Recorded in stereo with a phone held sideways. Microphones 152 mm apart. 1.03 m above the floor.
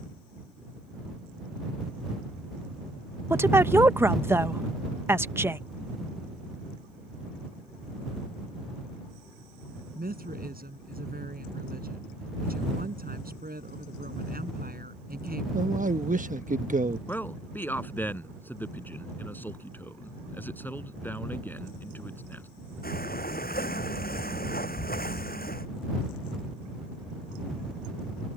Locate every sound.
3.3 s a woman speaking: 15° right (ahead or behind)
9.9 s a woman speaking: 75° right (ahead or behind)
15.5 s a man speaking: 60° right (ahead or behind)
17.1 s a man speaking: 10° left (ahead or behind)
22.8 s breathing: 80° left